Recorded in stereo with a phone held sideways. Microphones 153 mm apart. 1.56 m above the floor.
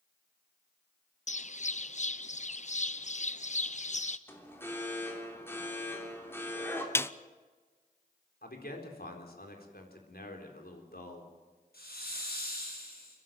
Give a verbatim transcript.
I began to find this unexpected narrative a little dull.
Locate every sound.
1.3 s a bird: 50° left (ahead or behind), 0.7 m
4.3 s an alarm: 15° left (ahead or behind), 3 m
7.0 s a snare drum: 15° left (ahead or behind), 0.6 m
8.4 s a man speaking: 80° left, 4 m
11.7 s a hiss: 90° left, 8.5 m